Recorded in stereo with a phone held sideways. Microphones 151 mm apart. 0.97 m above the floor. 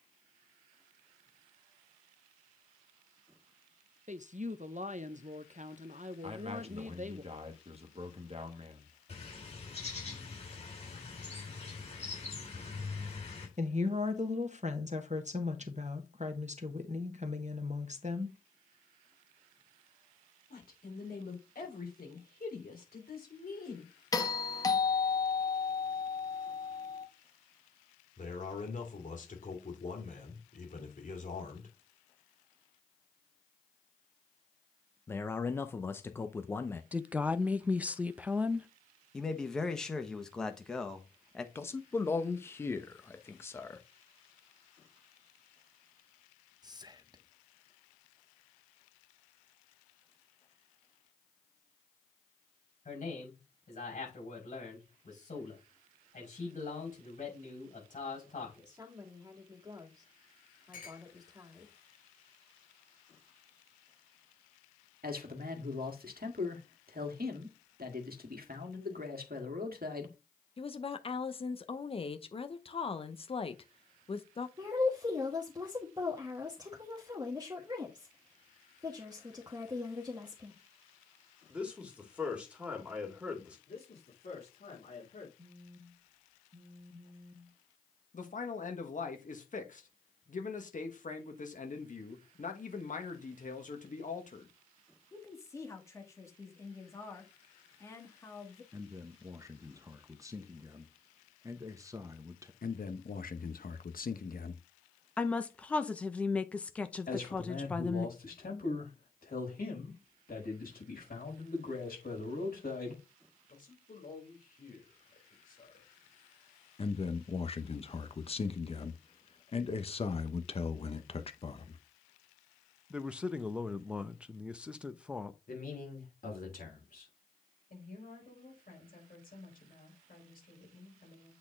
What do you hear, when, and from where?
4.1 s a woman speaking: 55° right (ahead or behind), 0.5 m
6.2 s a man speaking: 45° right (ahead or behind), 1.3 m
9.1 s a bird: 45° left (ahead or behind), 3 m
13.6 s a woman speaking: 50° right (ahead or behind), 1.2 m
20.5 s a woman speaking: 75° left (ahead or behind), 3.5 m
24.1 s a doorbell: 25° left (ahead or behind), 0.8 m
28.2 s a man speaking: 60° left (ahead or behind), 2.5 m
35.1 s a man speaking: 15° left (ahead or behind), 0.6 m
36.9 s a woman speaking: 10° right (ahead or behind), 0.6 m
39.1 s a man speaking: 5° left (ahead or behind), 1.1 m
41.5 s a man speaking: 15° left (ahead or behind), 1.0 m
46.6 s whispering: 25° right (ahead or behind), 0.8 m
52.9 s a man speaking: 60° left (ahead or behind), 5.5 m
58.8 s a woman speaking: 25° right (ahead or behind), 2.5 m
60.7 s a clink: 70° left (ahead or behind), 3.5 m
65.0 s a man speaking: 80° right, 1.6 m
70.6 s a woman speaking: 40° left (ahead or behind), 0.8 m
74.6 s a woman speaking: 25° right (ahead or behind), 1.2 m
81.5 s a man speaking: 10° right (ahead or behind), 2 m
83.7 s a man speaking: 75° left (ahead or behind), 2.5 m
85.4 s a phone buzzing: 45° right (ahead or behind), 1.3 m
88.1 s a man speaking: 60° left (ahead or behind), 1.4 m
95.1 s a woman speaking: 20° left (ahead or behind), 1.7 m
98.7 s a man speaking: 20° right (ahead or behind), 0.9 m
102.6 s a man speaking: 70° left (ahead or behind), 0.8 m
105.2 s a woman speaking: 10° left (ahead or behind), 0.7 m
107.1 s a man speaking: 80° left, 5.5 m
113.5 s a man speaking: 65° left (ahead or behind), 3 m
116.8 s a man speaking: 40° left (ahead or behind), 0.8 m
122.9 s a man speaking: 5° right (ahead or behind), 0.6 m
125.5 s a man speaking: 70° left (ahead or behind), 3 m
127.7 s a woman speaking: 70° left (ahead or behind), 4.5 m